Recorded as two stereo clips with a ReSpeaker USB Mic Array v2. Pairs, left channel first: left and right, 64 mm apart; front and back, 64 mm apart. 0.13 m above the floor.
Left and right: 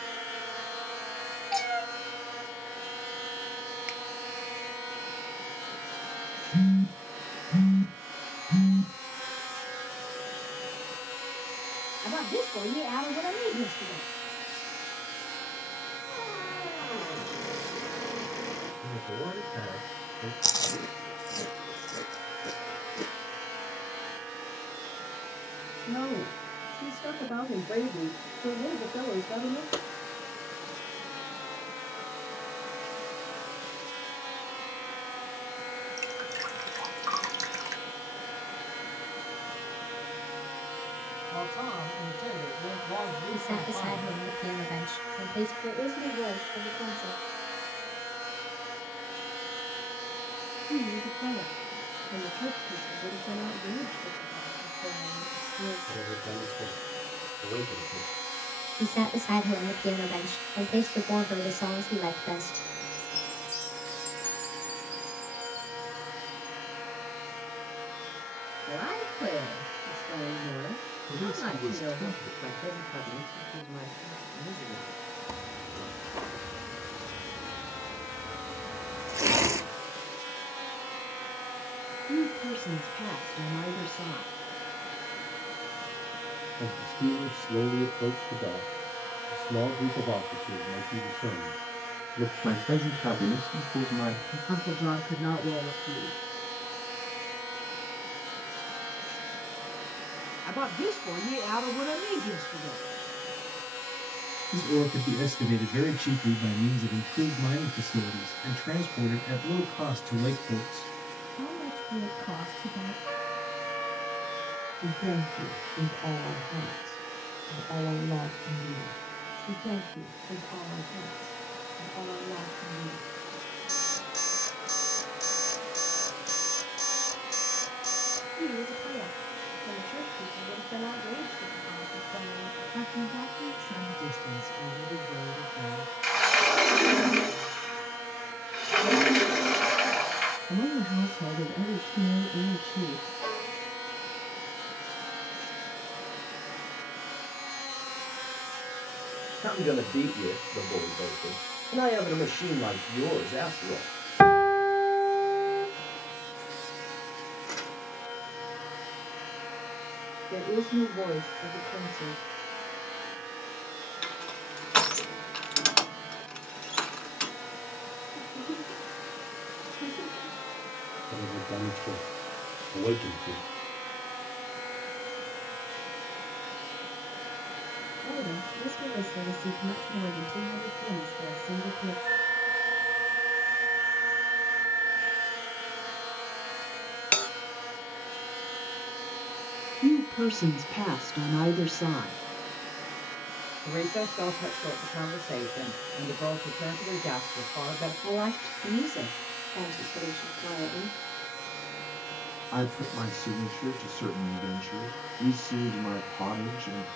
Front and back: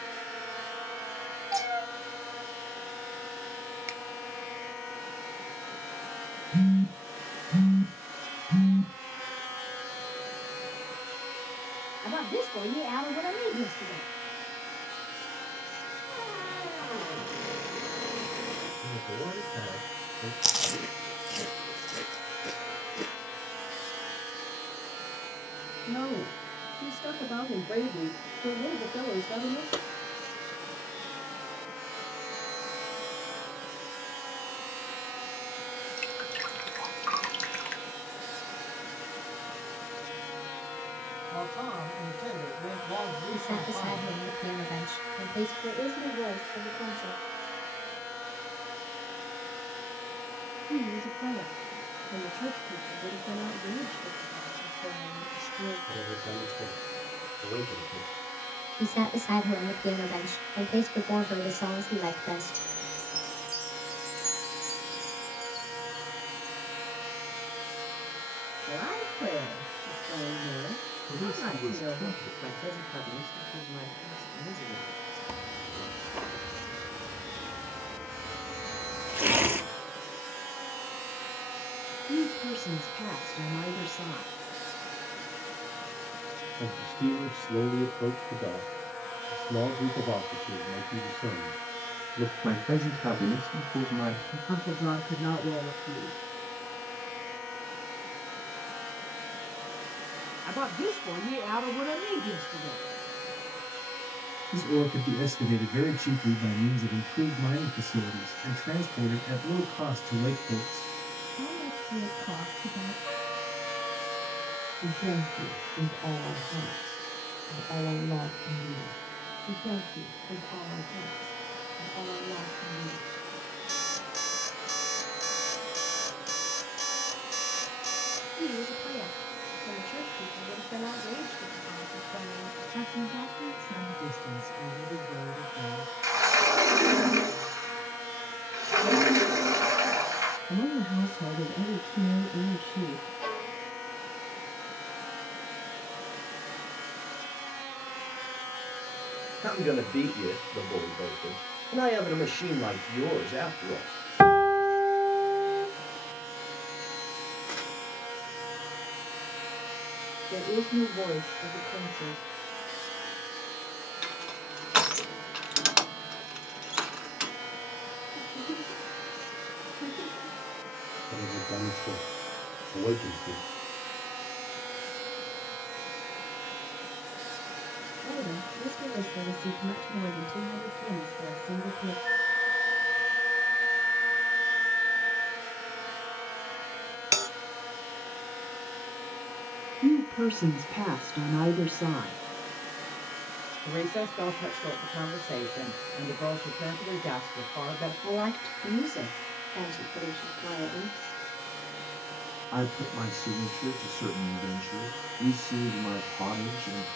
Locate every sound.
1.5 s a cat meowing: 175° left, 0.6 m
3.9 s a finger snap: 155° right, 1.4 m
6.5 s a phone buzzing: 130° left, 1.3 m
12.0 s a woman speaking: 50° left, 2.5 m
16.1 s a squeak: 55° left, 2 m
18.8 s a man speaking: 160° right, 1.7 m
20.4 s chewing: 95° left, 0.6 m
25.9 s a woman speaking: 45° left, 3 m
29.7 s a clap: 50° left, 3 m
36.0 s dripping: 70° right, 0.6 m
41.3 s a man speaking: 65° left, 3.5 m
43.3 s a woman speaking: 35° left, 2.5 m
45.6 s a woman speaking: 55° left, 2.5 m
50.7 s a woman speaking: 90° left, 1.8 m
55.9 s a man speaking: 45° left, 1.6 m
58.8 s a woman speaking: 40° left, 2 m
62.5 s a chime: 120° right, 1.5 m
68.7 s a woman speaking: 175° left, 1.9 m
71.1 s a man speaking: 25° right, 1.2 m
72.4 s a man speaking: 80° left, 1.5 m
75.3 s tearing paper: 120° right, 0.7 m
82.1 s a woman speaking: 100° left, 1.2 m
86.6 s a man speaking: 70° left, 2.5 m
92.4 s a man speaking: 135° left, 1.2 m
94.5 s a woman speaking: 20° left, 2.5 m
100.5 s a woman speaking: 150° left, 1.2 m
104.5 s a man speaking: 170° right, 1.8 m
111.4 s a woman speaking: 165° left, 2 m
113.0 s a trumpet: 30° left, 2.5 m
114.8 s a woman speaking: 60° left, 2 m
119.5 s a woman speaking: 40° left, 3 m
123.7 s an alarm clock: 80° left, 1.9 m
128.4 s a woman speaking: 75° right, 1.2 m
132.7 s a woman speaking: 170° right, 1.9 m
136.0 s a sliding door: straight behind, 1.5 m
140.5 s a woman speaking: 35° left, 1.9 m
143.2 s a violin: 65° left, 3.5 m
149.4 s a man speaking: 90° left, 2.0 m
154.2 s a piano: 140° left, 0.7 m
157.5 s crumpling: 65° left, 2.5 m
160.3 s a woman speaking: 65° left, 3.5 m
164.0 s crushing: 130° left, 1.0 m
168.2 s a giggle: 25° left, 2.5 m
171.1 s a man speaking: 30° left, 3 m
178.0 s a woman speaking: 120° right, 1.4 m
182.1 s a flute: 90° right, 0.9 m
187.1 s a bell: 155° left, 0.5 m
189.8 s a woman speaking: 175° left, 1.2 m
193.7 s a woman speaking: 50° left, 2.5 m
198.0 s a woman speaking: 75° left, 2 m
202.5 s a man speaking: 140° left, 1.5 m